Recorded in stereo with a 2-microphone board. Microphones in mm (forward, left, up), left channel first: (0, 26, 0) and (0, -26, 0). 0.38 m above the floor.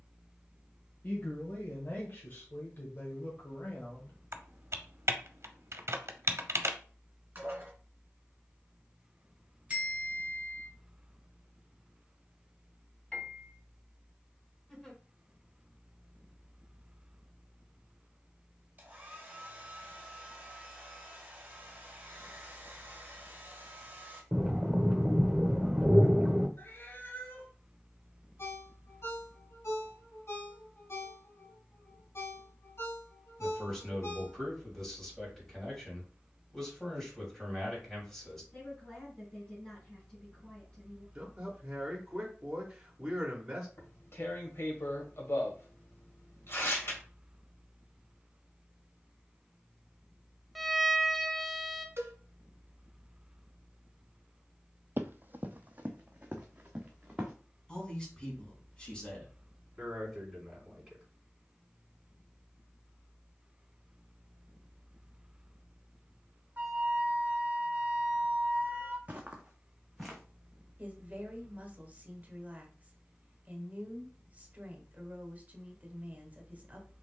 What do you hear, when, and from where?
1.0 s a man speaking: 30° left (ahead or behind), 1.7 m
4.3 s typing on a keyboard: 55° right (ahead or behind), 0.7 m
7.3 s dishes clattering: 40° right (ahead or behind), 2.5 m
9.7 s a bell: 25° right (ahead or behind), 2.5 m
13.1 s a piano: 20° left (ahead or behind), 2 m
14.7 s a giggle: 10° left (ahead or behind), 1.4 m
18.8 s a hair dryer: 30° right (ahead or behind), 1.7 m
24.3 s breathing: 15° right (ahead or behind), 1.2 m
26.6 s a cat meowing: 40° left (ahead or behind), 1.4 m
28.4 s a ringtone: 60° left (ahead or behind), 1.6 m
33.4 s a man speaking: 5° left (ahead or behind), 2.5 m
38.5 s a woman speaking: 20° left (ahead or behind), 3.5 m
41.1 s a man speaking: 15° right (ahead or behind), 1.0 m
43.8 s tearing paper: 50° left (ahead or behind), 1.5 m
50.5 s a violin: 5° right (ahead or behind), 0.7 m
52.0 s a cowbell: 55° right (ahead or behind), 1.3 m
55.0 s running footsteps: 45° right (ahead or behind), 0.6 m; by 57.3 s 20° right (ahead or behind), 1.8 m
57.7 s a man speaking: 15° left (ahead or behind), 3 m
59.8 s a man speaking: 5° right (ahead or behind), 3.5 m
66.6 s a flute: 35° right (ahead or behind), 1.1 m
69.1 s footsteps: 30° right (ahead or behind), 1.2 m; by 70.2 s centre (ahead or behind), 1.5 m
70.8 s a woman speaking: 30° right (ahead or behind), 1.2 m